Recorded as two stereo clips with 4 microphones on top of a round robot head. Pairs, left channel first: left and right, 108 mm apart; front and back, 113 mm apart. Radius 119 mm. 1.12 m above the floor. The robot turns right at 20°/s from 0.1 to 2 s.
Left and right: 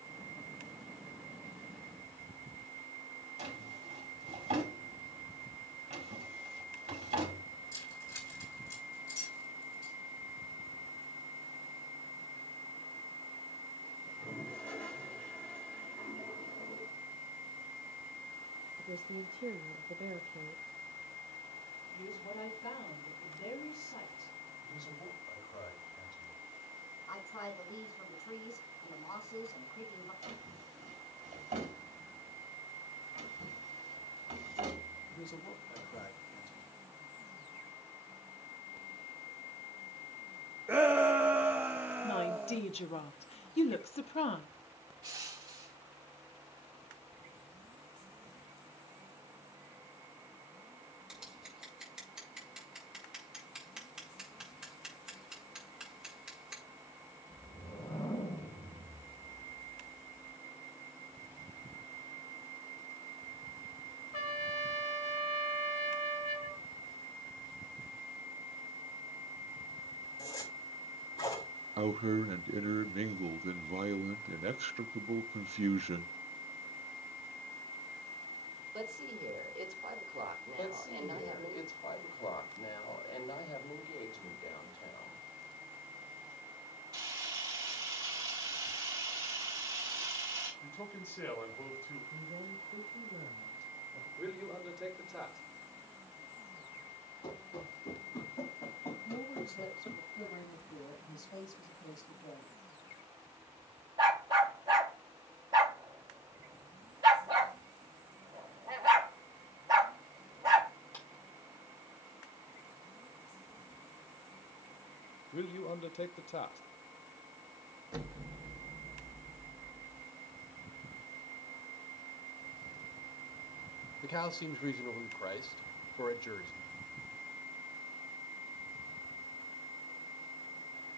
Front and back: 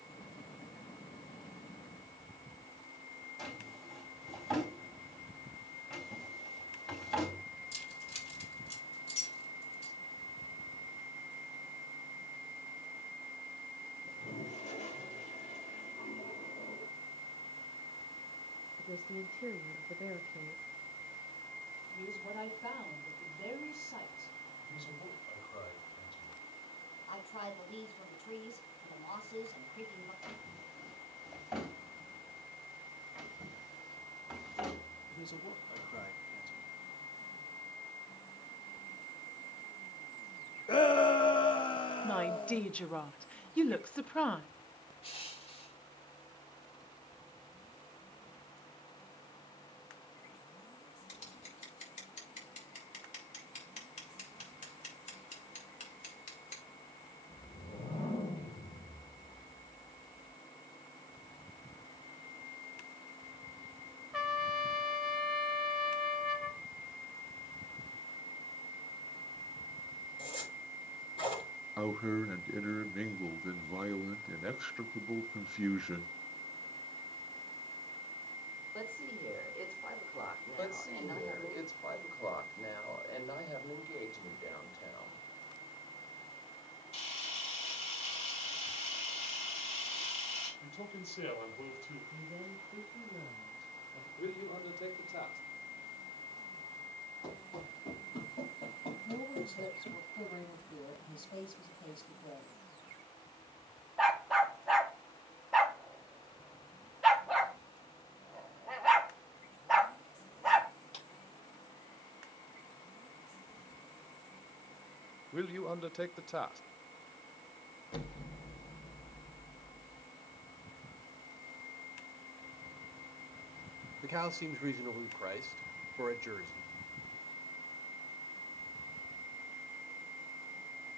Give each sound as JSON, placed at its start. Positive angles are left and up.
{"t": 3.4, "sound": "a drawer", "azimuth_deg": -90, "distance_m": 3.5}
{"t": 7.7, "sound": "keys jangling", "azimuth_deg": 25, "distance_m": 3.5}
{"t": 14.0, "sound": "a toilet flushing", "azimuth_deg": 15, "distance_m": 3.0}
{"t": 18.8, "sound": "a woman speaking", "azimuth_deg": -75, "distance_m": 0.5}
{"t": 21.9, "sound": "a woman speaking", "azimuth_deg": 60, "distance_m": 6.0}
{"t": 24.6, "sound": "a man speaking", "azimuth_deg": 40, "distance_m": 8.0}
{"t": 27.1, "sound": "a woman speaking", "azimuth_deg": 30, "distance_m": 6.5}
{"t": 30.2, "sound": "a drawer", "azimuth_deg": -95, "distance_m": 2.5}
{"t": 35.1, "sound": "a man speaking", "azimuth_deg": 45, "distance_m": 2.5}
{"t": 40.7, "sound": "a shout", "azimuth_deg": -25, "distance_m": 0.8}
{"t": 42.0, "sound": "a woman speaking", "azimuth_deg": 75, "distance_m": 1.1}
{"t": 45.0, "sound": "crushing", "azimuth_deg": -40, "distance_m": 6.5}
{"t": 51.1, "sound": "scissors", "azimuth_deg": -5, "distance_m": 4.5}
{"t": 57.3, "sound": "a whoosh", "azimuth_deg": 35, "distance_m": 6.0}
{"t": 64.1, "sound": "a trumpet", "azimuth_deg": 95, "distance_m": 1.4}
{"t": 70.2, "sound": "a zipper", "azimuth_deg": 35, "distance_m": 7.0}
{"t": 71.8, "sound": "a man speaking", "azimuth_deg": -95, "distance_m": 0.5}
{"t": 78.7, "sound": "a woman speaking", "azimuth_deg": -75, "distance_m": 3.0}
{"t": 80.6, "sound": "a woman speaking", "azimuth_deg": 55, "distance_m": 3.5}
{"t": 86.9, "sound": "a camera shutter", "azimuth_deg": -35, "distance_m": 5.5}
{"t": 90.6, "sound": "a man speaking", "azimuth_deg": 20, "distance_m": 4.5}
{"t": 92.1, "sound": "a woman speaking", "azimuth_deg": -90, "distance_m": 1.8}
{"t": 94.2, "sound": "a man speaking", "azimuth_deg": -5, "distance_m": 3.0}
{"t": 97.2, "sound": "running footsteps", "azimuth_deg": 50, "distance_m": 6.5}
{"t": 99.0, "sound": "a woman speaking", "azimuth_deg": 35, "distance_m": 7.5}
{"t": 104.0, "sound": "a dog barking", "azimuth_deg": -95, "distance_m": 0.6}
{"t": 110.9, "sound": "a clap", "azimuth_deg": 20, "distance_m": 4.5}
{"t": 115.3, "sound": "a man speaking", "azimuth_deg": 85, "distance_m": 0.6}
{"t": 117.9, "sound": "an explosion", "azimuth_deg": -40, "distance_m": 1.2}
{"t": 124.0, "sound": "a man speaking", "azimuth_deg": 125, "distance_m": 1.0}